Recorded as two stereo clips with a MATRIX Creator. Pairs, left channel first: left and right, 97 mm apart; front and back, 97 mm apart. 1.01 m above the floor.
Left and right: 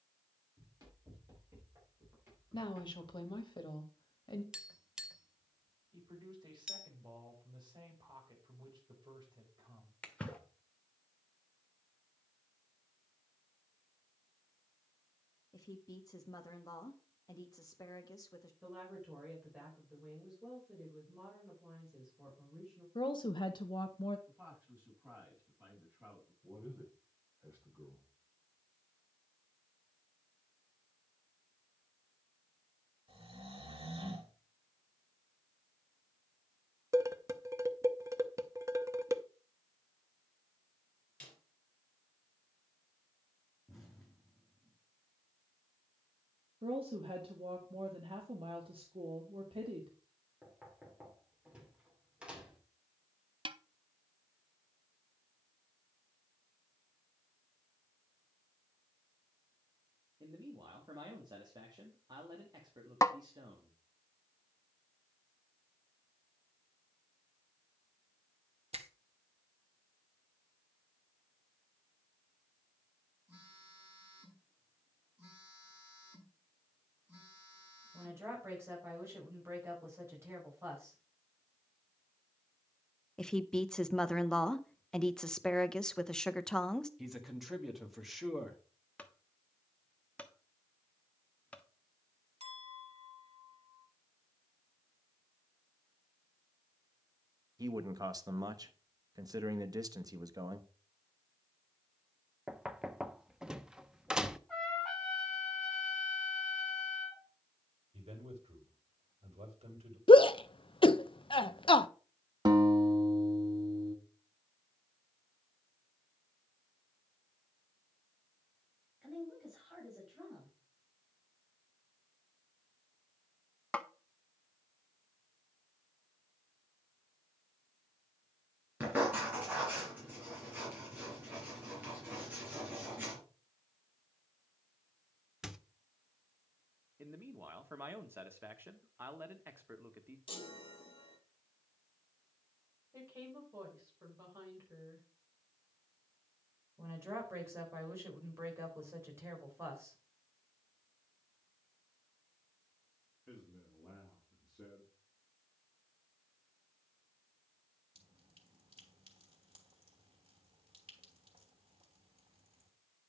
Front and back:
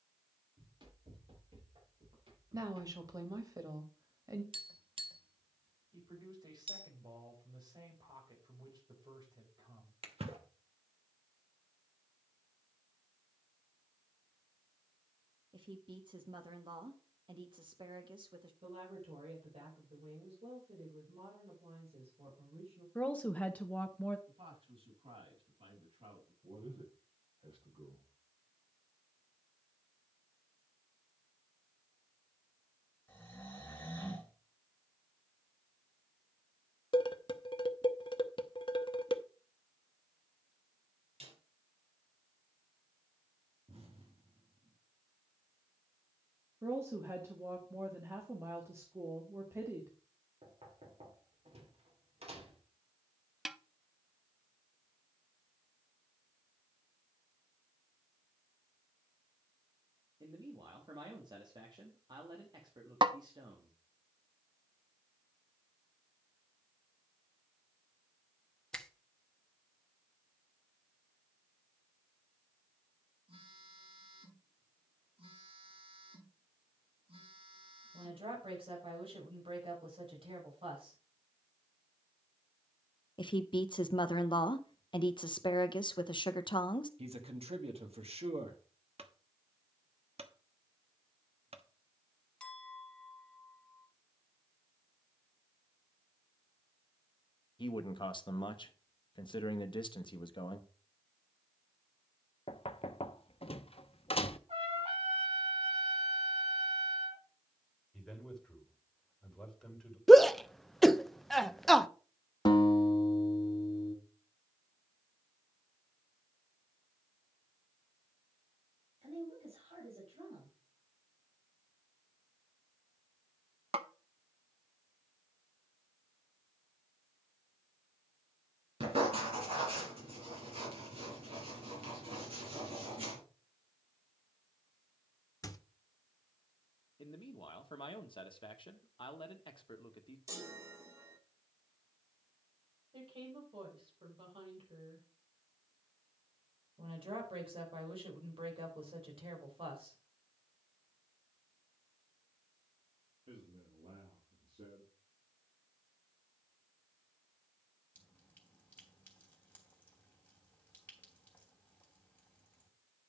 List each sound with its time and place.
0.6 s running footsteps: 145° right, 6 m; by 3.5 s 160° right, 6.5 m
2.5 s a woman speaking: 125° left, 1.9 m
4.5 s tapping: 170° right, 0.7 m
5.9 s a man speaking: 135° right, 4.5 m
10.0 s a splash: 170° left, 1.6 m
15.5 s a woman speaking: 145° left, 1.2 m
18.6 s a woman speaking: 175° right, 4 m
22.9 s a woman speaking: 70° left, 0.9 m
24.3 s a man speaking: 160° right, 8 m
26.4 s a man speaking: 155° right, 5.5 m
33.1 s snoring: 70° right, 2.5 m
36.9 s dishes clattering: 30° right, 0.6 m
41.2 s a snare drum: 170° left, 4.5 m
43.7 s an explosion: straight behind, 4.5 m
46.6 s a woman speaking: 115° right, 1.5 m
50.4 s knocking: 170° right, 2.5 m
53.5 s a snare drum: 95° right, 0.6 m
60.2 s a man speaking: 135° right, 1.6 m
63.0 s a snare drum: 145° left, 0.6 m
68.7 s a finger snap: 85° right, 0.9 m
73.3 s a phone buzzing: 160° right, 8 m
77.9 s a woman speaking: 155° right, 5 m
83.2 s a woman speaking: 10° left, 0.7 m
87.0 s a man speaking: straight behind, 1.6 m
89.0 s a clunk: 165° left, 1.0 m
92.4 s a clink: 80° right, 2.5 m
97.6 s a man speaking: 35° right, 0.9 m
102.5 s knocking: 10° right, 0.6 m
104.5 s a trumpet: straight behind, 8 m
107.9 s a man speaking: 85° right, 3 m
110.1 s a shout: 90° left, 0.6 m
112.5 s a guitar: 45° right, 1.2 m
119.0 s a woman speaking: 175° right, 4.5 m
123.7 s a snare drum: 170° left, 0.6 m
128.8 s writing: 165° right, 5 m
135.4 s a squeak: 10° right, 0.7 m
137.0 s a man speaking: 25° right, 1.2 m
140.3 s a chime: 120° left, 1.5 m
142.9 s a woman speaking: 155° right, 5.5 m
146.8 s a woman speaking: 155° right, 3.5 m
153.3 s a man speaking: 175° left, 3 m
157.9 s dripping: 70° right, 3 m